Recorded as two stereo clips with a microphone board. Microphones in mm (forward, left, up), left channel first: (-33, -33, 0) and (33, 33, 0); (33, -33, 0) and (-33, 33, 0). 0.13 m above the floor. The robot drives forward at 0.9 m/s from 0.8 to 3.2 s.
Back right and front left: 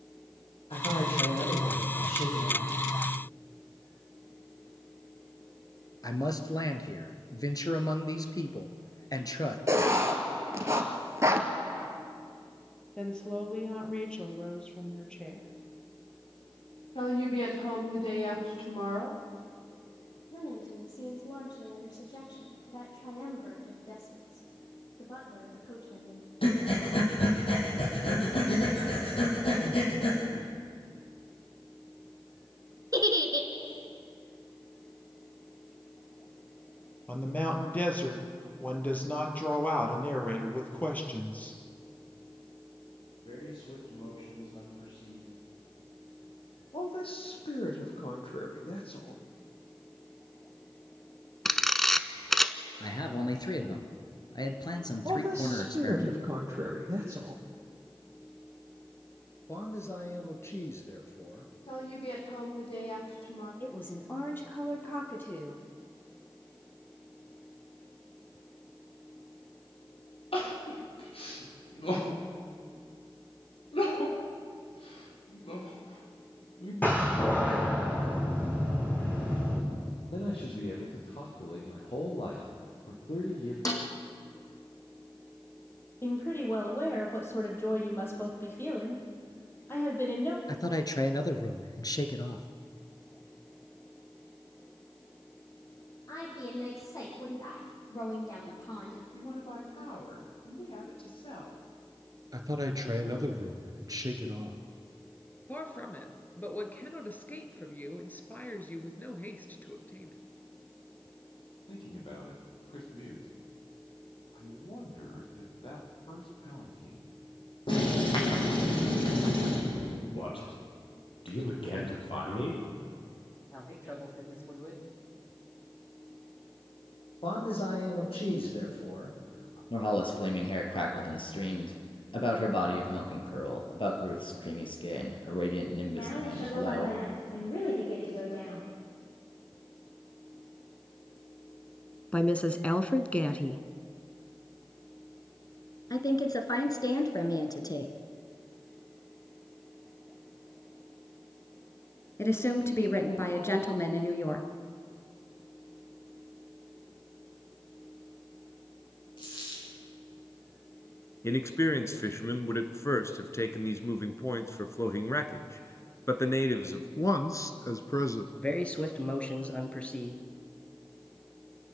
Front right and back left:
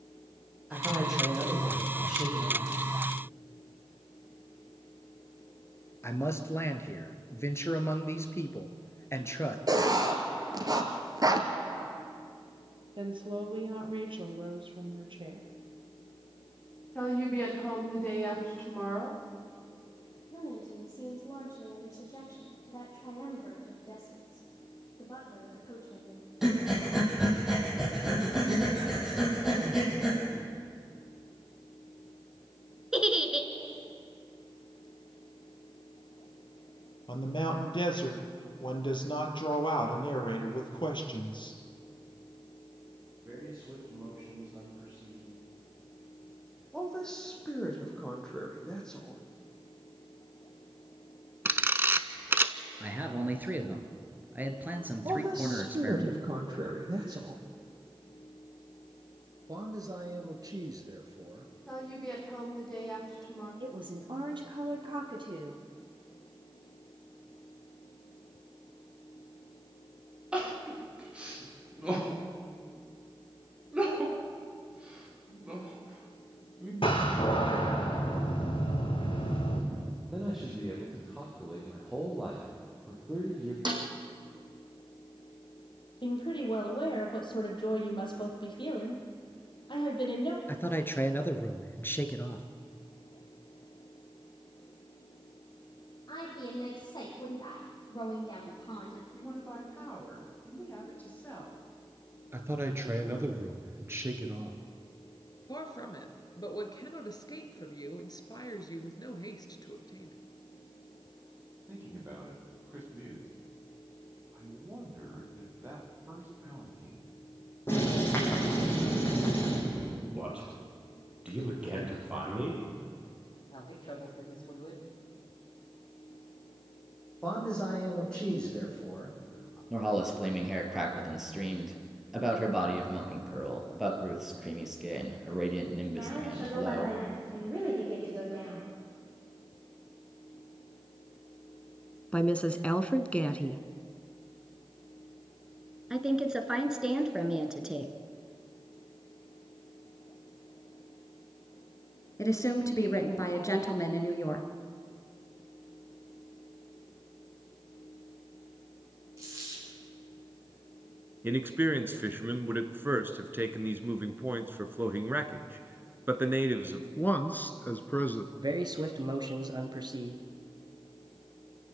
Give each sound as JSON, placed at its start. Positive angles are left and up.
{"t": 0.7, "sound": "a man speaking", "azimuth_deg": -140, "distance_m": 6.5}
{"t": 6.0, "sound": "a man speaking", "azimuth_deg": -100, "distance_m": 1.9}
{"t": 9.7, "sound": "writing", "azimuth_deg": 100, "distance_m": 2.5}
{"t": 13.0, "sound": "a woman speaking", "azimuth_deg": 145, "distance_m": 3.5}
{"t": 16.9, "sound": "a woman speaking", "azimuth_deg": -125, "distance_m": 8.5}
{"t": 20.3, "sound": "a woman speaking", "azimuth_deg": -100, "distance_m": 4.0}
{"t": 26.4, "sound": "breathing", "azimuth_deg": -140, "distance_m": 5.0}
{"t": 32.9, "sound": "a giggle", "azimuth_deg": 60, "distance_m": 1.9}
{"t": 37.1, "sound": "a man speaking", "azimuth_deg": -65, "distance_m": 3.5}
{"t": 43.2, "sound": "a man speaking", "azimuth_deg": -160, "distance_m": 10.0}
{"t": 46.7, "sound": "a woman speaking", "azimuth_deg": -130, "distance_m": 4.5}
{"t": 51.5, "sound": "a camera shutter", "azimuth_deg": 145, "distance_m": 0.8}
{"t": 52.8, "sound": "a man speaking", "azimuth_deg": -160, "distance_m": 2.5}
{"t": 55.0, "sound": "a woman speaking", "azimuth_deg": 100, "distance_m": 4.0}
{"t": 59.5, "sound": "a man speaking", "azimuth_deg": 170, "distance_m": 2.0}
{"t": 61.7, "sound": "a woman speaking", "azimuth_deg": -130, "distance_m": 7.5}
{"t": 63.6, "sound": "a woman speaking", "azimuth_deg": 155, "distance_m": 3.5}
{"t": 70.3, "sound": "crying", "azimuth_deg": -145, "distance_m": 7.0}
{"t": 76.8, "sound": "a door slam", "azimuth_deg": -65, "distance_m": 6.0}
{"t": 80.1, "sound": "a man speaking", "azimuth_deg": -135, "distance_m": 4.0}
{"t": 83.7, "sound": "a snare drum", "azimuth_deg": 175, "distance_m": 4.0}
{"t": 86.0, "sound": "a woman speaking", "azimuth_deg": -70, "distance_m": 5.0}
{"t": 90.5, "sound": "a man speaking", "azimuth_deg": -105, "distance_m": 1.8}
{"t": 96.1, "sound": "a woman speaking", "azimuth_deg": -90, "distance_m": 5.5}
{"t": 99.1, "sound": "a woman speaking", "azimuth_deg": -120, "distance_m": 7.0}
{"t": 102.3, "sound": "a man speaking", "azimuth_deg": 80, "distance_m": 2.5}
{"t": 105.5, "sound": "a woman speaking", "azimuth_deg": -70, "distance_m": 2.5}
{"t": 111.7, "sound": "a man speaking", "azimuth_deg": -160, "distance_m": 6.5}
{"t": 117.7, "sound": "writing", "azimuth_deg": -110, "distance_m": 7.0}
{"t": 120.2, "sound": "a man speaking", "azimuth_deg": -150, "distance_m": 4.5}
{"t": 123.5, "sound": "a man speaking", "azimuth_deg": -70, "distance_m": 6.0}
{"t": 127.2, "sound": "a man speaking", "azimuth_deg": -125, "distance_m": 7.5}
{"t": 129.7, "sound": "a man speaking", "azimuth_deg": -140, "distance_m": 3.5}
{"t": 135.9, "sound": "a woman speaking", "azimuth_deg": -155, "distance_m": 6.5}
{"t": 142.1, "sound": "a woman speaking", "azimuth_deg": -90, "distance_m": 1.0}
{"t": 145.9, "sound": "a woman speaking", "azimuth_deg": -145, "distance_m": 1.7}
{"t": 152.2, "sound": "a woman speaking", "azimuth_deg": -85, "distance_m": 2.0}
{"t": 159.2, "sound": "a dropped coin", "azimuth_deg": -170, "distance_m": 8.0}
{"t": 161.2, "sound": "a man speaking", "azimuth_deg": -170, "distance_m": 1.4}
{"t": 167.0, "sound": "a man speaking", "azimuth_deg": -105, "distance_m": 1.3}
{"t": 168.4, "sound": "a man speaking", "azimuth_deg": 150, "distance_m": 2.0}